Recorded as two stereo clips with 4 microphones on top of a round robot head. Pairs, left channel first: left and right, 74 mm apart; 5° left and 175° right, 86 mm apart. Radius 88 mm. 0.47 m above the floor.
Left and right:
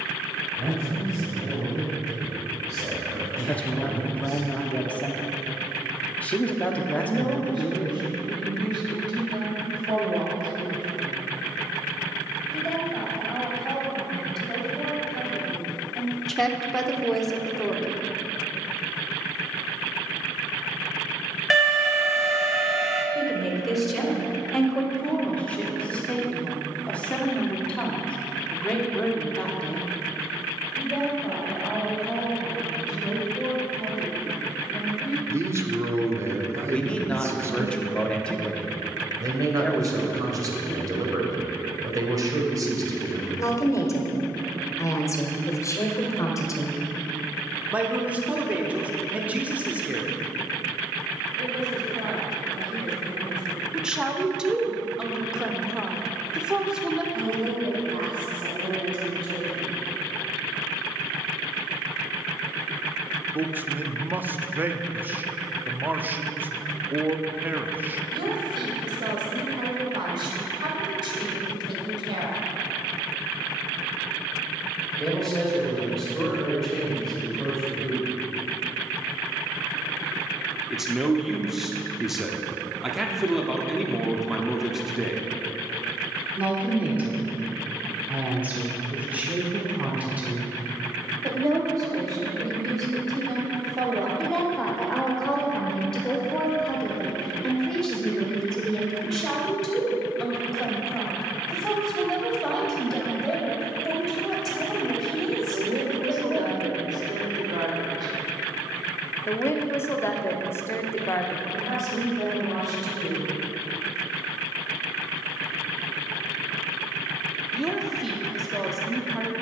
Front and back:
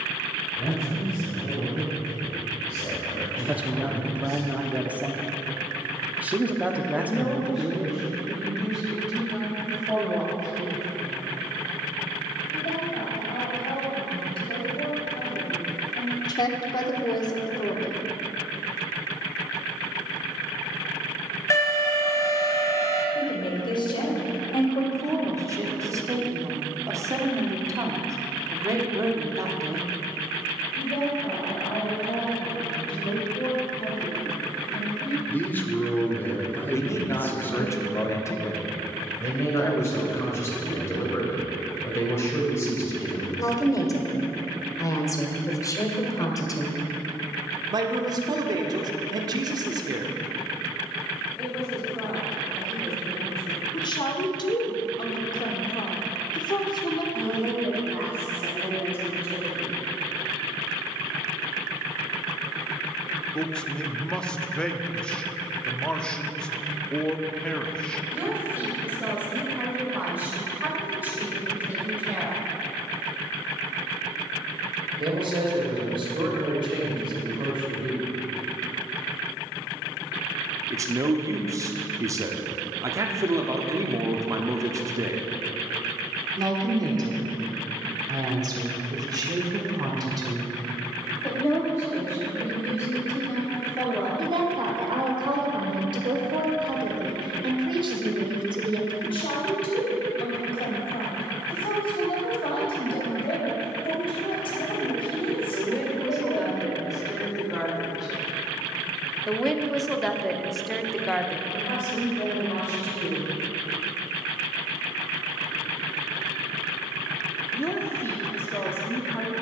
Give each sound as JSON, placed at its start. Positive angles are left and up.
{"t": 0.5, "sound": "a man speaking", "azimuth_deg": -45, "distance_m": 3.5}
{"t": 3.5, "sound": "a man speaking", "azimuth_deg": 135, "distance_m": 0.8}
{"t": 6.9, "sound": "a woman speaking", "azimuth_deg": -90, "distance_m": 2.5}
{"t": 12.5, "sound": "a woman speaking", "azimuth_deg": 0, "distance_m": 3.5}
{"t": 16.3, "sound": "a woman speaking", "azimuth_deg": 5, "distance_m": 1.2}
{"t": 21.5, "sound": "an alarm", "azimuth_deg": -5, "distance_m": 1.6}
{"t": 23.1, "sound": "a woman speaking", "azimuth_deg": 0, "distance_m": 2.0}
{"t": 24.9, "sound": "a woman speaking", "azimuth_deg": 155, "distance_m": 1.4}
{"t": 30.8, "sound": "a woman speaking", "azimuth_deg": -15, "distance_m": 2.0}
{"t": 35.3, "sound": "a man speaking", "azimuth_deg": -55, "distance_m": 1.2}
{"t": 36.7, "sound": "a man speaking", "azimuth_deg": 25, "distance_m": 1.2}
{"t": 39.2, "sound": "a man speaking", "azimuth_deg": -55, "distance_m": 2.0}
{"t": 43.4, "sound": "a woman speaking", "azimuth_deg": 50, "distance_m": 1.6}
{"t": 47.7, "sound": "a man speaking", "azimuth_deg": -160, "distance_m": 1.1}
{"t": 51.4, "sound": "a woman speaking", "azimuth_deg": -75, "distance_m": 3.5}
{"t": 53.7, "sound": "a woman speaking", "azimuth_deg": -10, "distance_m": 1.3}
{"t": 57.1, "sound": "a woman speaking", "azimuth_deg": -100, "distance_m": 3.5}
{"t": 63.4, "sound": "a man speaking", "azimuth_deg": -60, "distance_m": 0.7}
{"t": 68.1, "sound": "a woman speaking", "azimuth_deg": -100, "distance_m": 2.0}
{"t": 75.0, "sound": "a man speaking", "azimuth_deg": 175, "distance_m": 2.5}
{"t": 80.7, "sound": "a man speaking", "azimuth_deg": -175, "distance_m": 0.8}
{"t": 86.4, "sound": "a woman speaking", "azimuth_deg": -155, "distance_m": 1.6}
{"t": 91.2, "sound": "a woman speaking", "azimuth_deg": -55, "distance_m": 2.5}
{"t": 94.2, "sound": "a woman speaking", "azimuth_deg": 175, "distance_m": 1.8}
{"t": 99.0, "sound": "a woman speaking", "azimuth_deg": 0, "distance_m": 3.5}
{"t": 105.5, "sound": "a woman speaking", "azimuth_deg": -90, "distance_m": 2.5}
{"t": 109.3, "sound": "a woman speaking", "azimuth_deg": 95, "distance_m": 1.0}
{"t": 111.5, "sound": "a woman speaking", "azimuth_deg": -55, "distance_m": 3.5}
{"t": 117.5, "sound": "a woman speaking", "azimuth_deg": -5, "distance_m": 1.0}